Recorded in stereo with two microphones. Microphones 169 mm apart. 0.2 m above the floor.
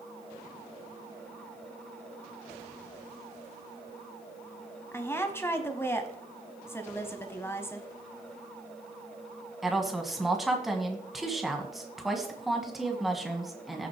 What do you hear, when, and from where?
4.9 s a woman speaking: 15° left (ahead or behind), 1.1 m
9.6 s a woman speaking: centre (ahead or behind), 1.7 m